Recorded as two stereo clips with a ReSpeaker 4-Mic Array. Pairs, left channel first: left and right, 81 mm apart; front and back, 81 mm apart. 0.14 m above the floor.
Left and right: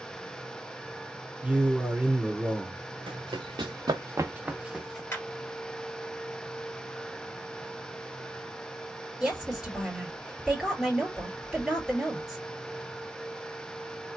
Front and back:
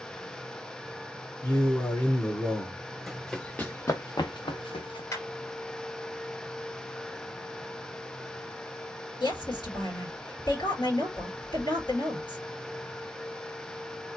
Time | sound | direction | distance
1.4 | a man speaking | 25° right | 1.2 m
3.1 | running footsteps | 90° right | 1.3 m
5.1 | a clap | 30° left | 2 m
9.2 | a woman speaking | 5° right | 3 m